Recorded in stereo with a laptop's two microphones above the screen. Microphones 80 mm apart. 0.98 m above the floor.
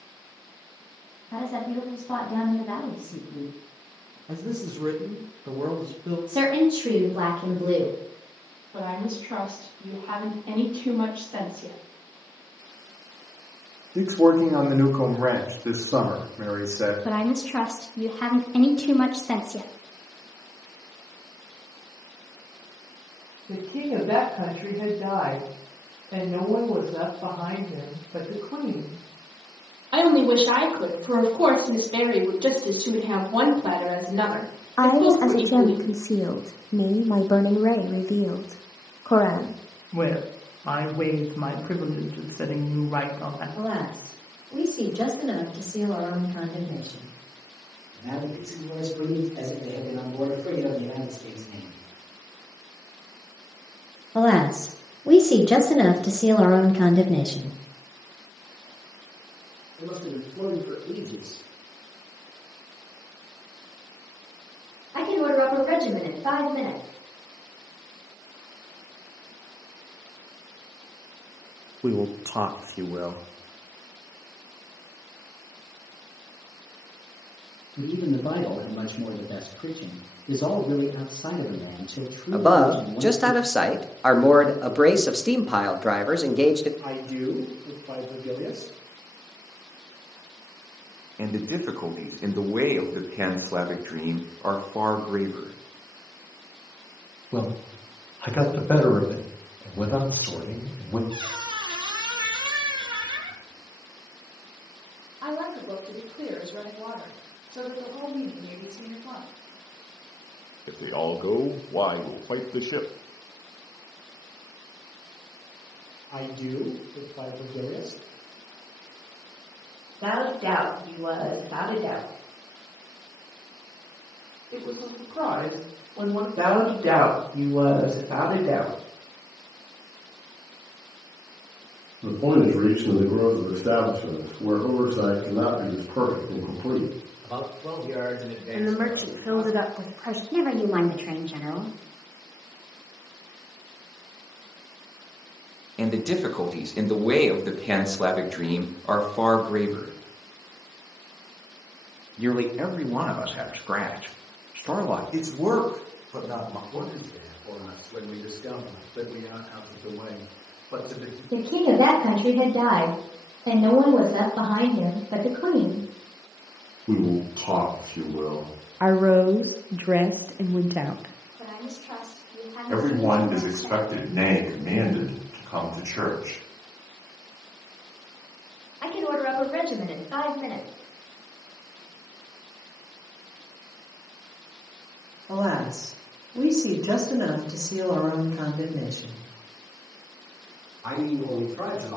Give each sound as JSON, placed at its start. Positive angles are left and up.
{"t": 1.3, "sound": "a woman speaking", "side_deg": 20, "distance_m": 1.4}
{"t": 4.3, "sound": "a man speaking", "side_deg": -50, "distance_m": 1.0}
{"t": 6.3, "sound": "a woman speaking", "side_deg": -75, "distance_m": 1.3}
{"t": 8.7, "sound": "a woman speaking", "side_deg": -75, "distance_m": 3.0}
{"t": 13.9, "sound": "a man speaking", "side_deg": -35, "distance_m": 1.4}
{"t": 17.1, "sound": "a woman speaking", "side_deg": 10, "distance_m": 0.7}
{"t": 23.5, "sound": "a woman speaking", "side_deg": -65, "distance_m": 1.6}
{"t": 29.9, "sound": "a woman speaking", "side_deg": -75, "distance_m": 1.6}
{"t": 34.8, "sound": "a woman speaking", "side_deg": 40, "distance_m": 0.6}
{"t": 39.9, "sound": "a woman speaking", "side_deg": 25, "distance_m": 0.9}
{"t": 43.5, "sound": "a woman speaking", "side_deg": -30, "distance_m": 2.0}
{"t": 47.9, "sound": "a man speaking", "side_deg": -55, "distance_m": 3.0}
{"t": 54.1, "sound": "a woman speaking", "side_deg": 10, "distance_m": 0.6}
{"t": 59.8, "sound": "a man speaking", "side_deg": -30, "distance_m": 2.5}
{"t": 64.9, "sound": "a woman speaking", "side_deg": -70, "distance_m": 3.0}
{"t": 71.8, "sound": "a man speaking", "side_deg": -30, "distance_m": 0.7}
{"t": 77.8, "sound": "a man speaking", "side_deg": 60, "distance_m": 1.0}
{"t": 82.3, "sound": "a man speaking", "side_deg": -5, "distance_m": 0.8}
{"t": 86.8, "sound": "a man speaking", "side_deg": -40, "distance_m": 1.9}
{"t": 91.2, "sound": "a man speaking", "side_deg": -30, "distance_m": 0.6}
{"t": 97.3, "sound": "a man speaking", "side_deg": 15, "distance_m": 1.0}
{"t": 101.1, "sound": "a squeak", "side_deg": -65, "distance_m": 0.8}
{"t": 105.2, "sound": "a woman speaking", "side_deg": -65, "distance_m": 2.5}
{"t": 110.7, "sound": "a man speaking", "side_deg": 60, "distance_m": 0.5}
{"t": 116.1, "sound": "a man speaking", "side_deg": 55, "distance_m": 1.2}
{"t": 120.0, "sound": "a woman speaking", "side_deg": -85, "distance_m": 3.5}
{"t": 124.5, "sound": "a woman speaking", "side_deg": -80, "distance_m": 2.5}
{"t": 126.4, "sound": "a woman speaking", "side_deg": -80, "distance_m": 1.6}
{"t": 132.0, "sound": "a man speaking", "side_deg": -55, "distance_m": 1.5}
{"t": 137.2, "sound": "a man speaking", "side_deg": -35, "distance_m": 2.0}
{"t": 138.5, "sound": "a woman speaking", "side_deg": -30, "distance_m": 0.7}
{"t": 140.3, "sound": "a woman speaking", "side_deg": -15, "distance_m": 1.4}
{"t": 145.8, "sound": "a man speaking", "side_deg": 0, "distance_m": 0.8}
{"t": 152.2, "sound": "a man speaking", "side_deg": -15, "distance_m": 1.1}
{"t": 155.1, "sound": "a man speaking", "side_deg": -35, "distance_m": 1.1}
{"t": 156.7, "sound": "a man speaking", "side_deg": -75, "distance_m": 4.0}
{"t": 161.3, "sound": "a woman speaking", "side_deg": -65, "distance_m": 1.3}
{"t": 166.9, "sound": "a man speaking", "side_deg": -60, "distance_m": 1.4}
{"t": 168.8, "sound": "a woman speaking", "side_deg": -25, "distance_m": 0.6}
{"t": 171.4, "sound": "a woman speaking", "side_deg": -55, "distance_m": 3.0}
{"t": 172.7, "sound": "a man speaking", "side_deg": -40, "distance_m": 1.9}
{"t": 178.8, "sound": "a woman speaking", "side_deg": 15, "distance_m": 1.3}
{"t": 185.3, "sound": "a woman speaking", "side_deg": -45, "distance_m": 1.7}
{"t": 190.8, "sound": "a man speaking", "side_deg": -30, "distance_m": 2.0}